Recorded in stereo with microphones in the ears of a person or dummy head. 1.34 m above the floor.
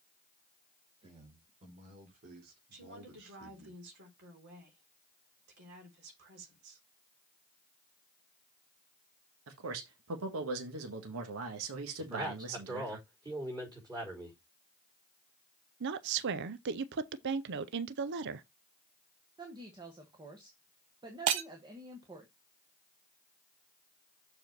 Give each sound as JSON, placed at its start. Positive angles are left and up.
{"t": 1.0, "sound": "a man speaking", "side_deg": -25, "distance_m": 4.5}
{"t": 2.7, "sound": "a woman speaking", "side_deg": -50, "distance_m": 3.5}
{"t": 9.5, "sound": "a man speaking", "side_deg": -80, "distance_m": 1.4}
{"t": 12.0, "sound": "a man speaking", "side_deg": -15, "distance_m": 4.5}
{"t": 15.8, "sound": "a woman speaking", "side_deg": -60, "distance_m": 0.6}
{"t": 19.4, "sound": "a woman speaking", "side_deg": -20, "distance_m": 1.1}
{"t": 21.3, "sound": "breaking glass", "side_deg": -30, "distance_m": 0.5}